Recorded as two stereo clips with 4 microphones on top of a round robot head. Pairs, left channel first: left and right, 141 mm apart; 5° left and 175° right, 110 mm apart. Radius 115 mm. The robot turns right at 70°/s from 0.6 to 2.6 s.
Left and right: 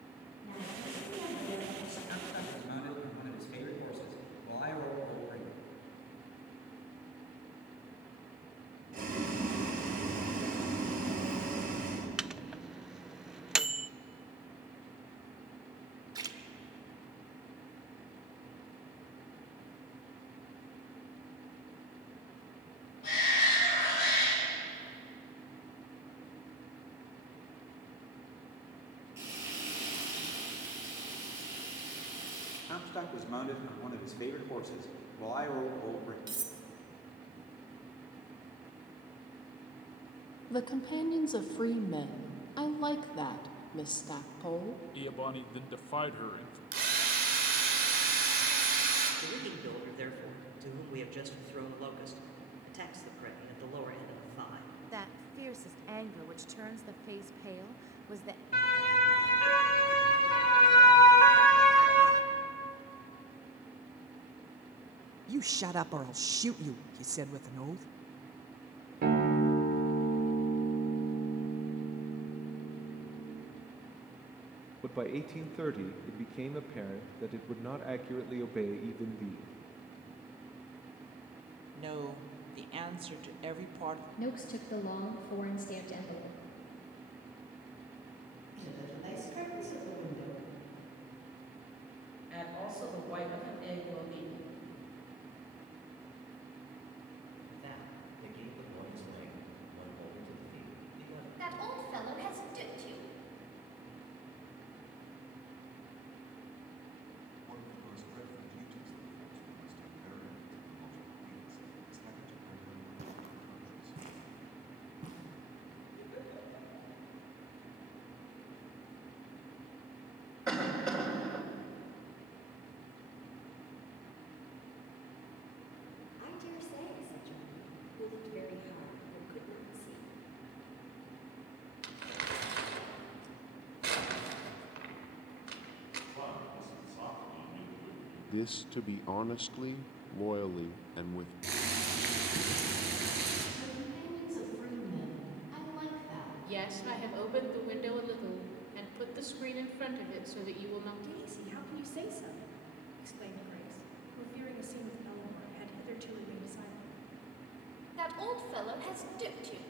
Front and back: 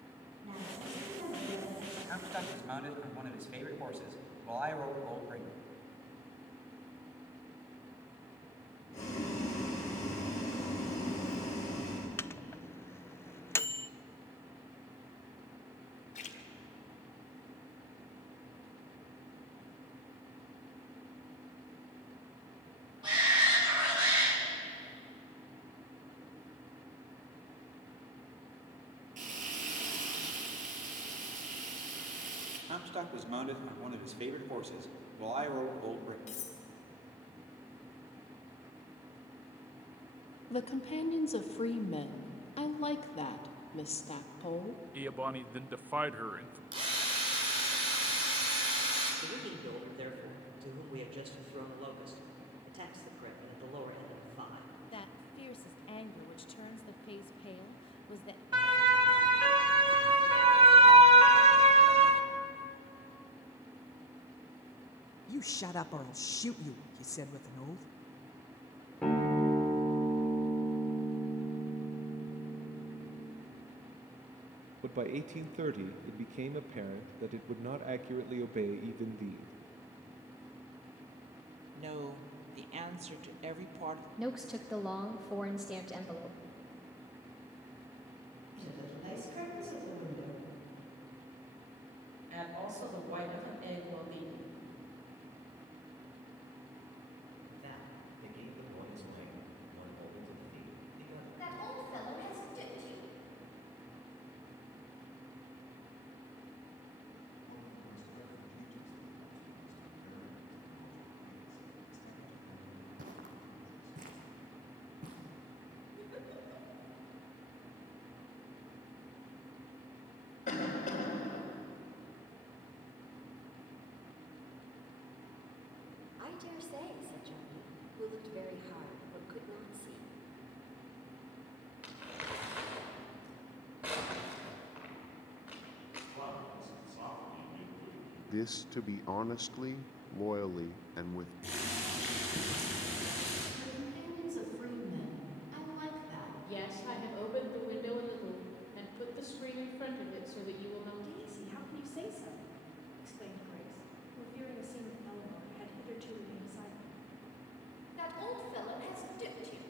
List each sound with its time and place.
0.4 s a woman speaking: 150° left, 7.5 m; by 2.0 s 115° right, 7.5 m
2.1 s a man speaking: 75° left, 5 m; by 5.5 s 115° left, 5 m
8.9 s boiling: 65° right, 4.5 m
12.2 s a microwave: 10° right, 0.5 m
16.1 s a splash: 25° right, 1.7 m
23.0 s a shout: 135° left, 8 m
29.2 s frying: 165° right, 4.5 m
32.7 s a man speaking: 160° left, 2.5 m
36.3 s cutlery clinking: 30° right, 2.5 m
40.5 s a woman speaking: 30° left, 1.9 m
44.9 s a man speaking: 115° left, 0.9 m
46.7 s a drill: 120° right, 4 m
49.2 s a man speaking: 125° right, 3 m
54.9 s a woman speaking: 25° right, 1.2 m
58.5 s a siren: 135° left, 5.5 m; by 62.2 s 150° right, 1.4 m
65.3 s a woman speaking: 35° right, 0.5 m
69.0 s a guitar: 80° right, 4 m
74.8 s a man speaking: 175° right, 0.7 m
81.8 s a woman speaking: 145° right, 1.1 m
84.2 s a woman speaking: 100° left, 1.7 m
88.6 s a woman speaking: 140° right, 8 m
92.3 s a woman speaking: 175° right, 6 m
97.5 s a man speaking: 145° right, 5 m
101.4 s a woman speaking: 65° right, 7 m
107.5 s a man speaking: 40° right, 5.5 m
113.0 s footsteps: 145° right, 2 m; by 115.2 s 155° right, 4 m
116.0 s a giggle: 140° left, 5 m
120.5 s a cough: 20° right, 3.5 m
126.2 s a woman speaking: 140° left, 4.5 m
131.8 s crumpling: 95° right, 2.5 m
136.1 s a man speaking: 145° right, 8.5 m
138.3 s a man speaking: 50° left, 0.6 m
141.4 s boiling: 100° right, 6.5 m
143.6 s a woman speaking: 175° right, 9 m
146.5 s a woman speaking: 65° right, 3.5 m
151.0 s a woman speaking: 90° right, 3.5 m
158.0 s a woman speaking: 35° right, 5 m